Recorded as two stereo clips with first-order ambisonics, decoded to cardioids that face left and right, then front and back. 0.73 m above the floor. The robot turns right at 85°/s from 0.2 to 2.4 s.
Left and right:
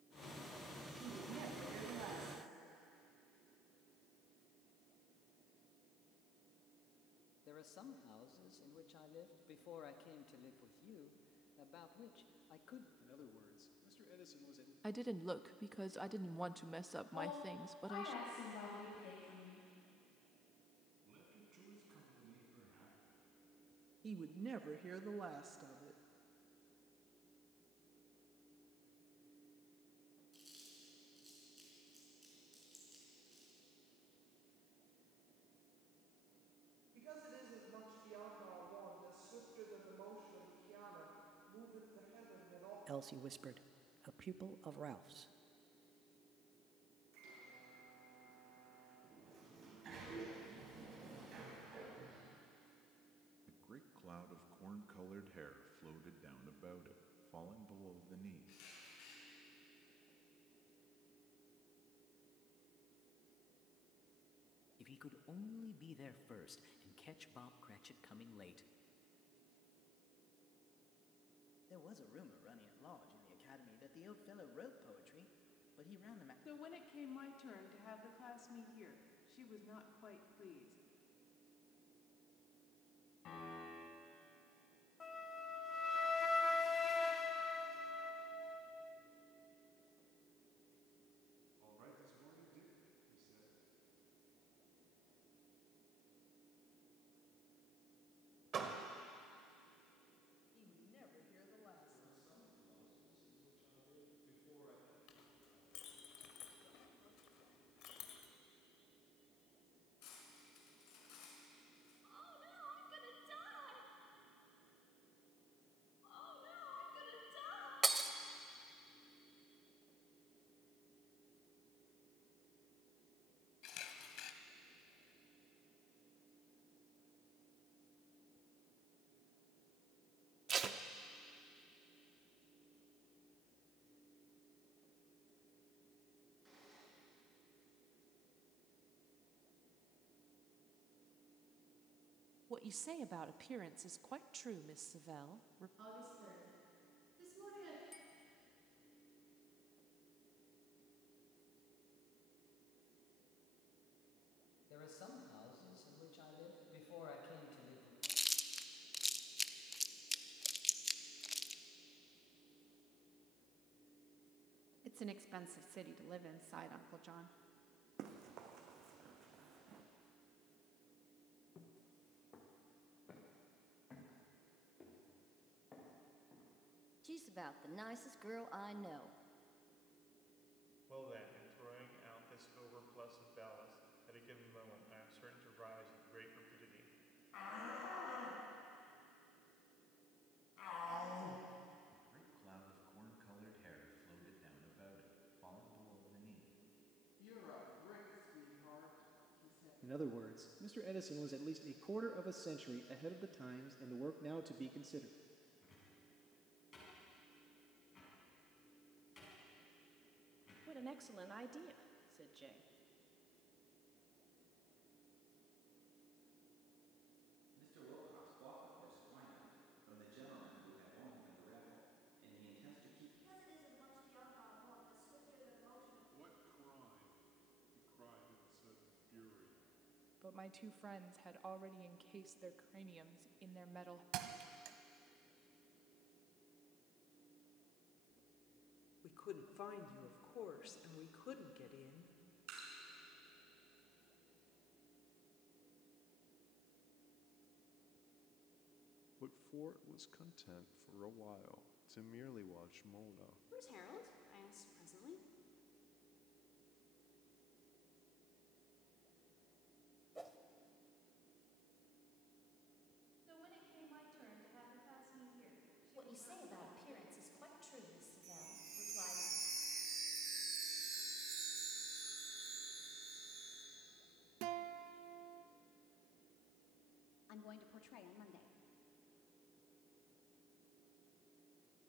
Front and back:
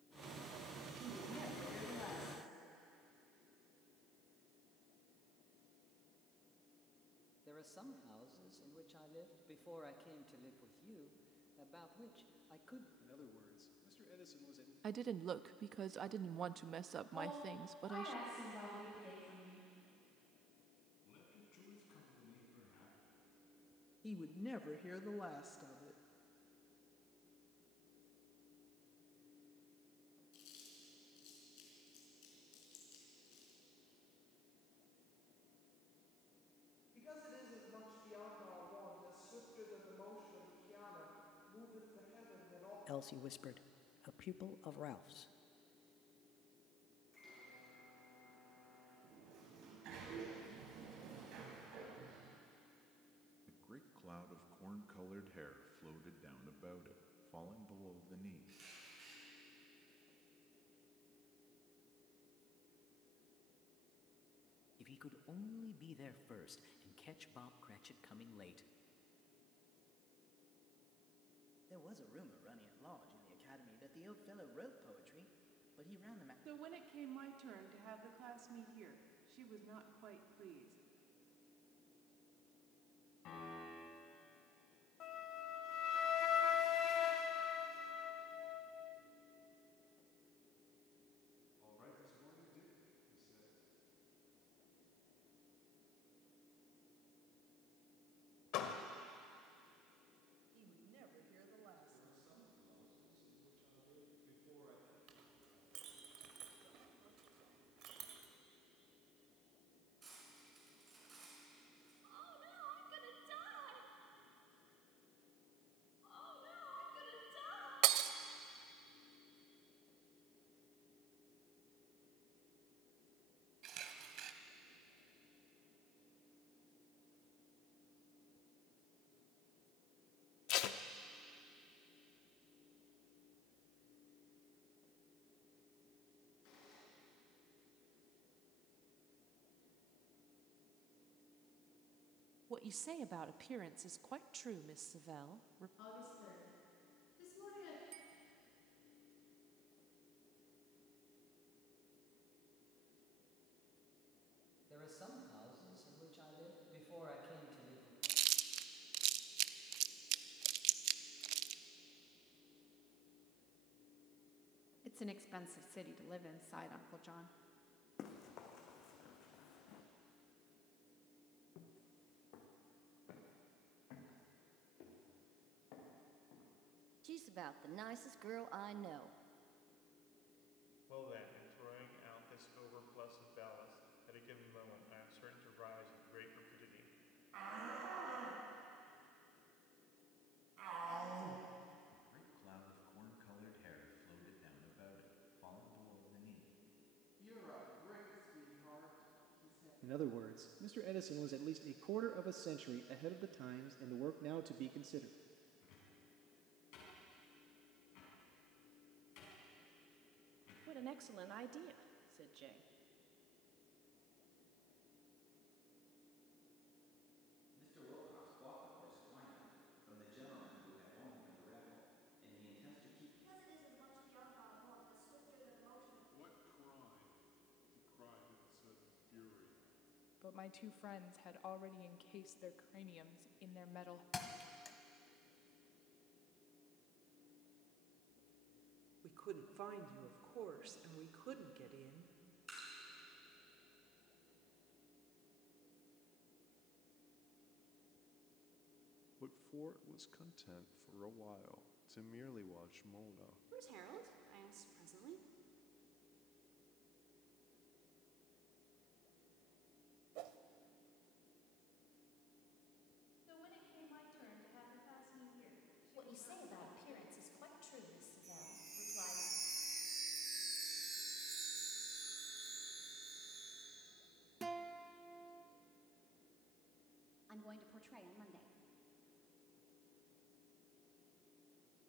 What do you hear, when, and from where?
1.0 s a woman speaking: 155° right, 6.5 m; by 2.7 s 35° right, 6.5 m
7.5 s a man speaking: 80° left, 1.3 m
13.0 s a man speaking: 55° left, 1.4 m
14.8 s a woman speaking: 175° right, 0.5 m
17.1 s a woman speaking: 75° left, 4 m
21.1 s a man speaking: 35° right, 7 m
24.0 s a woman speaking: 65° right, 0.9 m
30.3 s chewing: 5° right, 5 m
36.9 s a woman speaking: 70° right, 3.5 m
42.9 s a man speaking: 35° right, 0.7 m
47.1 s a microwave: 75° right, 7.5 m
49.0 s a sliding door: 145° right, 6 m
53.5 s a man speaking: 95° right, 0.9 m
58.5 s a camera shutter: 115° left, 10 m
64.8 s a man speaking: 40° left, 0.8 m
71.7 s a man speaking: 85° left, 1.2 m
76.5 s a woman speaking: 140° left, 1.9 m
83.2 s a piano: 40° left, 6 m
85.0 s a flute: 25° left, 1.0 m
91.6 s a man speaking: 65° right, 6.5 m
98.5 s a door slam: 30° right, 1.9 m
100.5 s a woman speaking: 155° left, 3 m
101.9 s a man speaking: 160° left, 9.5 m
105.1 s a clink: 135° left, 1.6 m
110.0 s cutlery clinking: 105° left, 5.5 m
112.0 s a woman speaking: 165° right, 3 m
116.0 s a woman speaking: 55° left, 3 m
117.8 s breaking glass: 170° right, 0.9 m
123.6 s a camera shutter: 130° left, 1.3 m
130.5 s tape being pulled: 25° right, 0.8 m
136.4 s a gunshot: 10° right, 8 m
142.5 s a woman speaking: 135° right, 0.6 m
145.8 s a woman speaking: 30° right, 8 m
147.9 s a bell: 170° left, 1.1 m
154.7 s a man speaking: 90° left, 5 m
158.0 s chewing: 175° left, 0.6 m
164.8 s a woman speaking: 70° right, 1.0 m
168.0 s running footsteps: 50° right, 2.5 m; by 169.8 s 35° right, 3 m
171.6 s footsteps: 25° left, 3 m; by 176.5 s 15° left, 7.5 m
177.0 s a woman speaking: 170° right, 0.8 m
180.9 s a man speaking: 10° right, 2.5 m
187.3 s a shout: 135° left, 5.5 m
191.9 s a man speaking: 10° right, 4 m
197.2 s a woman speaking: 70° left, 10 m
199.8 s a man speaking: 165° right, 0.8 m
205.6 s a cupboard door: 20° left, 7 m
210.7 s a woman speaking: 160° right, 1.2 m
217.6 s a man speaking: 85° right, 9.5 m
223.2 s a woman speaking: 150° right, 7.5 m
226.1 s a man speaking: 30° right, 1.9 m
230.2 s a woman speaking: 25° right, 0.8 m
234.1 s a thud: 65° right, 1.2 m
239.0 s a woman speaking: 135° left, 1.7 m
242.5 s dripping: 95° right, 7.5 m
249.2 s a man speaking: 60° left, 0.5 m
253.5 s a woman speaking: 145° left, 1.6 m
260.1 s a whoosh: 175° right, 1.1 m
263.3 s a woman speaking: 25° right, 5 m
265.9 s a woman speaking: 10° left, 3.5 m
268.2 s a chime: 115° right, 5 m
274.4 s a guitar: 100° right, 0.7 m
277.3 s a woman speaking: 90° left, 1.6 m